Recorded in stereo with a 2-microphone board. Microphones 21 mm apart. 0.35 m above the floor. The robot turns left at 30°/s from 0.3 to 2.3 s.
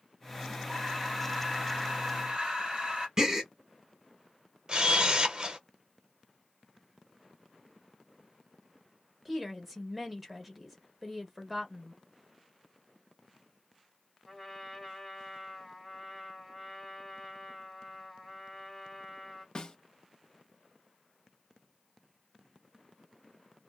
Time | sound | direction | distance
0.7 | breathing | straight ahead | 1.2 m
3.2 | a gasp | 25° right (ahead or behind) | 0.9 m
4.7 | a camera shutter | 45° right (ahead or behind) | 0.6 m
9.2 | a woman speaking | 10° right (ahead or behind) | 1.0 m
14.2 | a trumpet | 10° left (ahead or behind) | 1.8 m
19.6 | a snare drum | 40° left (ahead or behind) | 0.6 m